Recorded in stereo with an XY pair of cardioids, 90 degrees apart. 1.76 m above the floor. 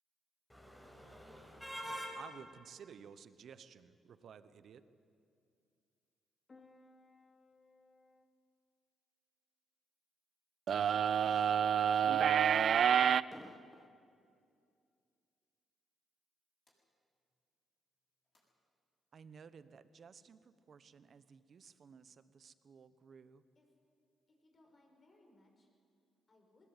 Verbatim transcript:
I will consider your suggestion, replied the idiot. Uh... I noted that just in proportion as the usefulness of the school grew, if, if you don't mind very much, I would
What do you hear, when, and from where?
0.5 s a car horn: 10° left, 5 m; by 2.1 s 5° left, 5.5 m
2.2 s a man speaking: 60° right, 1.1 m
6.5 s a piano: 35° left, 2.5 m
10.7 s a scream: 55° right, 0.6 m
13.3 s an explosion: 15° left, 1.6 m
16.7 s a drawer: 30° left, 7.5 m
19.1 s a woman speaking: 50° right, 1.1 m
23.6 s a woman speaking: 40° left, 5.5 m